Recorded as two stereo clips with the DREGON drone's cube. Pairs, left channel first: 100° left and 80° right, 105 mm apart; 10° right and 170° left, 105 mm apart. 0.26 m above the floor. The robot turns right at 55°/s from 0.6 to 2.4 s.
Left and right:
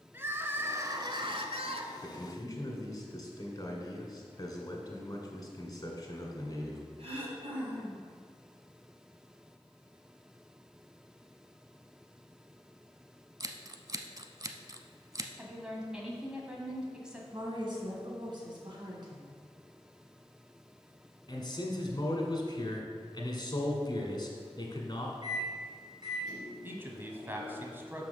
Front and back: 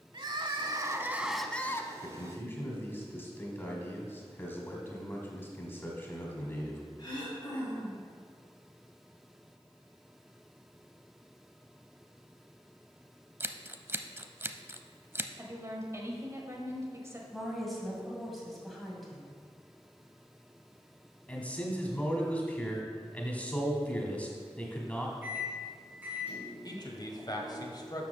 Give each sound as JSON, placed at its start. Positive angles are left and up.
{"t": 0.1, "sound": "crying", "azimuth_deg": -145, "distance_m": 0.6}
{"t": 2.0, "sound": "a man speaking", "azimuth_deg": 30, "distance_m": 1.8}
{"t": 7.0, "sound": "throat clearing", "azimuth_deg": -65, "distance_m": 3.5}
{"t": 13.4, "sound": "scissors", "azimuth_deg": -125, "distance_m": 0.5}
{"t": 15.4, "sound": "a woman speaking", "azimuth_deg": -155, "distance_m": 1.6}
{"t": 17.3, "sound": "a woman speaking", "azimuth_deg": -100, "distance_m": 2.0}
{"t": 21.3, "sound": "a man speaking", "azimuth_deg": 65, "distance_m": 1.7}
{"t": 25.2, "sound": "a microwave", "azimuth_deg": -120, "distance_m": 3.0}
{"t": 26.6, "sound": "a man speaking", "azimuth_deg": -20, "distance_m": 1.3}